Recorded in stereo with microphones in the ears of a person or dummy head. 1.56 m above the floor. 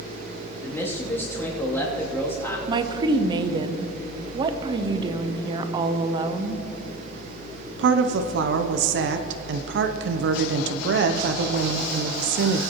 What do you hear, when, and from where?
0.6 s a man speaking: 15° left (ahead or behind), 2.5 m
2.7 s a woman speaking: 25° right (ahead or behind), 0.7 m
7.8 s a woman speaking: 75° right (ahead or behind), 0.6 m